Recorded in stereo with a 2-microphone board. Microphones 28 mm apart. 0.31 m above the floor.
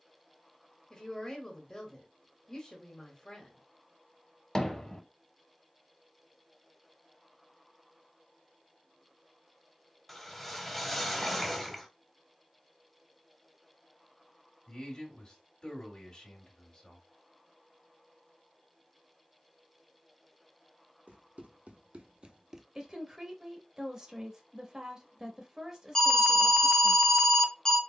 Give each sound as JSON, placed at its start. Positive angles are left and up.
{"t": 0.9, "sound": "a woman speaking", "side_deg": 25, "distance_m": 1.3}
{"t": 4.5, "sound": "hammering", "side_deg": 20, "distance_m": 0.7}
{"t": 10.1, "sound": "a whoosh", "side_deg": 5, "distance_m": 0.7}
{"t": 14.7, "sound": "a man speaking", "side_deg": 35, "distance_m": 1.9}
{"t": 21.1, "sound": "running footsteps", "side_deg": -80, "distance_m": 1.2}
{"t": 22.8, "sound": "a woman speaking", "side_deg": -20, "distance_m": 0.9}
{"t": 25.9, "sound": "an alarm", "side_deg": 25, "distance_m": 0.7}